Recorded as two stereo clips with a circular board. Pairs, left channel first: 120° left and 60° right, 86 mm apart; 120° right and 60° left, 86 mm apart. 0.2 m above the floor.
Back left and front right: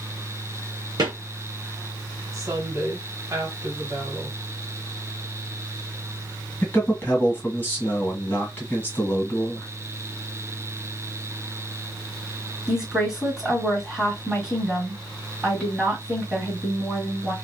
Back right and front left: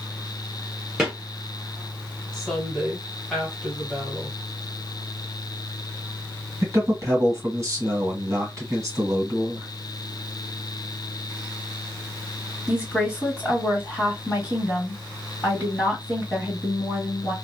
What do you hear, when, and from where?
1.0 s footsteps: 25° right, 1.1 m
2.3 s a woman speaking: 40° right, 1.4 m
6.6 s a man speaking: 75° left, 1.7 m
12.7 s a woman speaking: 140° right, 1.8 m